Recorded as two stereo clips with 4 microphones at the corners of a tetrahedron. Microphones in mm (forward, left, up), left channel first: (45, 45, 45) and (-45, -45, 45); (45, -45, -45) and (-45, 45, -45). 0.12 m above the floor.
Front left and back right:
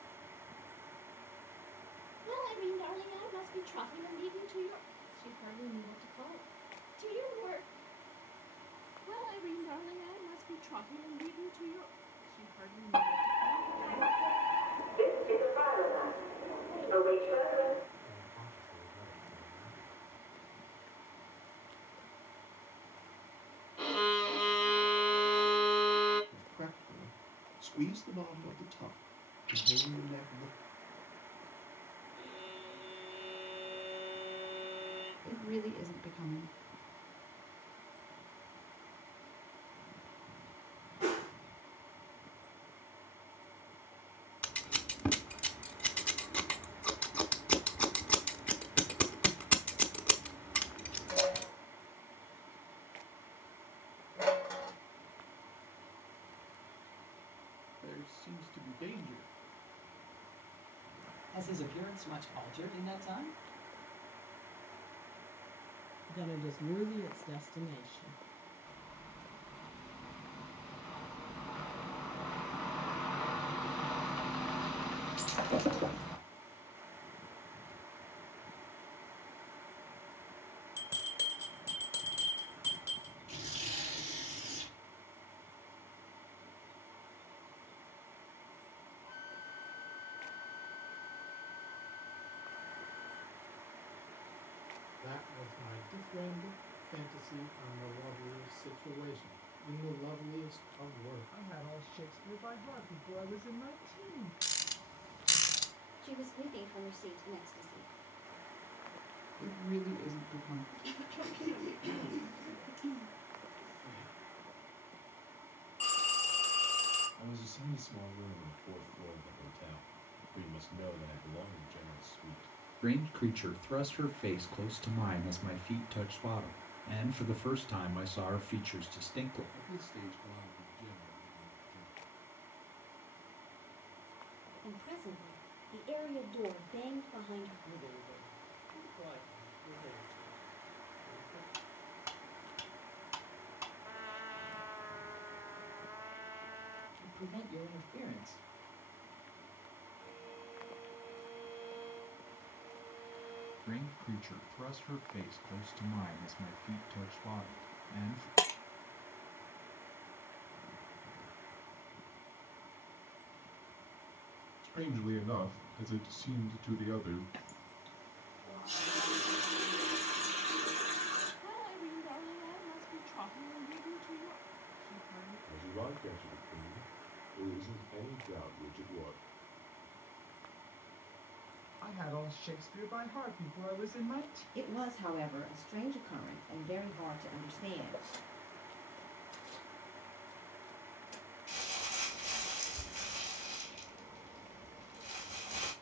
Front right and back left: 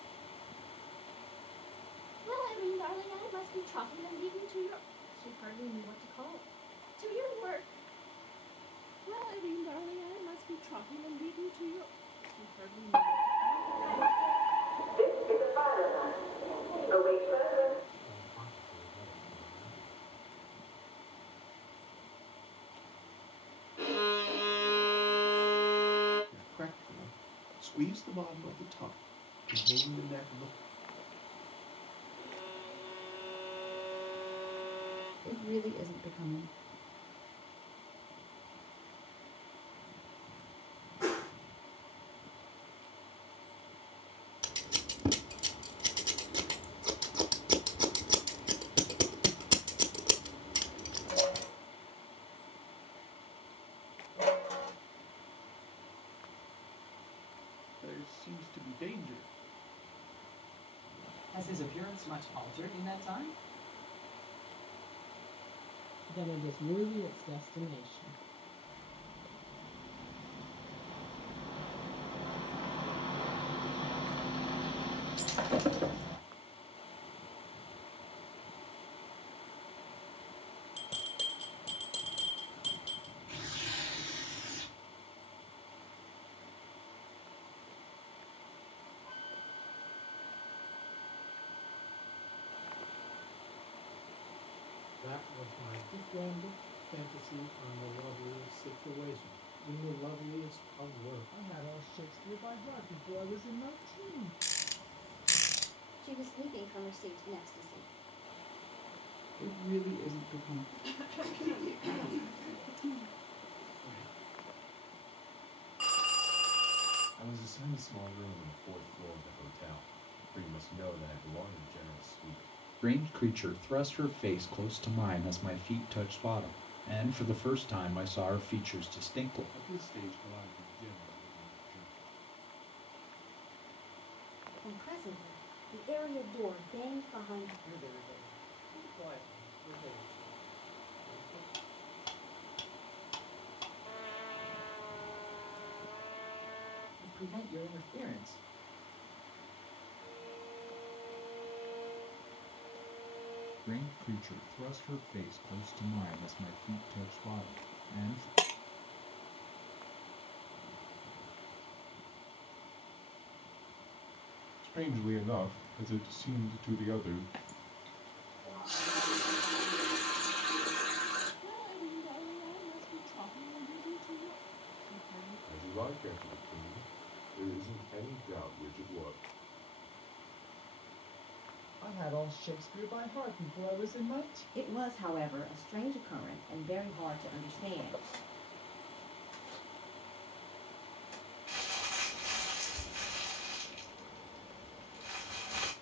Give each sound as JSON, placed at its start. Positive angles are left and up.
{"t": 2.2, "sound": "a woman speaking", "azimuth_deg": -145, "distance_m": 3.5}
{"t": 9.1, "sound": "a woman speaking", "azimuth_deg": -170, "distance_m": 1.2}
{"t": 12.9, "sound": "a fire alarm", "azimuth_deg": -120, "distance_m": 4.5}
{"t": 17.9, "sound": "a man speaking", "azimuth_deg": -120, "distance_m": 5.0}
{"t": 23.8, "sound": "a violin", "azimuth_deg": -20, "distance_m": 1.6}
{"t": 26.3, "sound": "a man speaking", "azimuth_deg": -140, "distance_m": 2.5}
{"t": 29.5, "sound": "a bird", "azimuth_deg": -90, "distance_m": 0.8}
{"t": 32.1, "sound": "a violin", "azimuth_deg": -110, "distance_m": 1.6}
{"t": 35.2, "sound": "a woman speaking", "azimuth_deg": 145, "distance_m": 1.5}
{"t": 41.0, "sound": "a whoosh", "azimuth_deg": -115, "distance_m": 2.5}
{"t": 44.4, "sound": "scissors", "azimuth_deg": 120, "distance_m": 0.8}
{"t": 51.1, "sound": "dishes clattering", "azimuth_deg": -65, "distance_m": 2.0}
{"t": 57.8, "sound": "a man speaking", "azimuth_deg": -135, "distance_m": 2.0}
{"t": 61.3, "sound": "a man speaking", "azimuth_deg": -150, "distance_m": 4.5}
{"t": 66.1, "sound": "a woman speaking", "azimuth_deg": -35, "distance_m": 2.0}
{"t": 68.7, "sound": "a bird", "azimuth_deg": -45, "distance_m": 2.0}
{"t": 75.2, "sound": "breaking glass", "azimuth_deg": -170, "distance_m": 2.0}
{"t": 80.8, "sound": "a bell", "azimuth_deg": -65, "distance_m": 3.0}
{"t": 83.3, "sound": "tearing paper", "azimuth_deg": -125, "distance_m": 4.5}
{"t": 89.0, "sound": "a flute", "azimuth_deg": -135, "distance_m": 3.5}
{"t": 95.0, "sound": "a man speaking", "azimuth_deg": -100, "distance_m": 3.0}
{"t": 101.3, "sound": "a woman speaking", "azimuth_deg": -30, "distance_m": 1.8}
{"t": 104.4, "sound": "a rattle", "azimuth_deg": 5, "distance_m": 0.6}
{"t": 106.0, "sound": "a woman speaking", "azimuth_deg": -100, "distance_m": 3.5}
{"t": 109.4, "sound": "a woman speaking", "azimuth_deg": -95, "distance_m": 1.7}
{"t": 110.7, "sound": "throat clearing", "azimuth_deg": -135, "distance_m": 3.0}
{"t": 115.8, "sound": "a phone ringing", "azimuth_deg": -145, "distance_m": 1.6}
{"t": 117.2, "sound": "a man speaking", "azimuth_deg": -110, "distance_m": 3.0}
{"t": 122.8, "sound": "a man speaking", "azimuth_deg": -150, "distance_m": 1.7}
{"t": 129.5, "sound": "a man speaking", "azimuth_deg": -135, "distance_m": 1.6}
{"t": 134.6, "sound": "a woman speaking", "azimuth_deg": -110, "distance_m": 3.5}
{"t": 137.6, "sound": "a man speaking", "azimuth_deg": -115, "distance_m": 4.5}
{"t": 141.5, "sound": "cutlery clinking", "azimuth_deg": -75, "distance_m": 0.9}
{"t": 143.8, "sound": "a trumpet", "azimuth_deg": -75, "distance_m": 1.0}
{"t": 147.0, "sound": "a man speaking", "azimuth_deg": -140, "distance_m": 3.0}
{"t": 150.0, "sound": "a violin", "azimuth_deg": -120, "distance_m": 3.5}
{"t": 153.7, "sound": "a man speaking", "azimuth_deg": -30, "distance_m": 1.5}
{"t": 158.4, "sound": "breaking glass", "azimuth_deg": -20, "distance_m": 0.6}
{"t": 164.6, "sound": "a man speaking", "azimuth_deg": -165, "distance_m": 2.5}
{"t": 167.3, "sound": "a running tap", "azimuth_deg": -130, "distance_m": 1.8}
{"t": 171.4, "sound": "a woman speaking", "azimuth_deg": -30, "distance_m": 1.4}
{"t": 175.5, "sound": "a man speaking", "azimuth_deg": -115, "distance_m": 4.5}
{"t": 181.8, "sound": "a woman speaking", "azimuth_deg": -70, "distance_m": 2.0}
{"t": 184.6, "sound": "a woman speaking", "azimuth_deg": -130, "distance_m": 2.5}
{"t": 187.8, "sound": "keys jangling", "azimuth_deg": -130, "distance_m": 3.5}
{"t": 191.5, "sound": "crumpling", "azimuth_deg": -155, "distance_m": 2.5}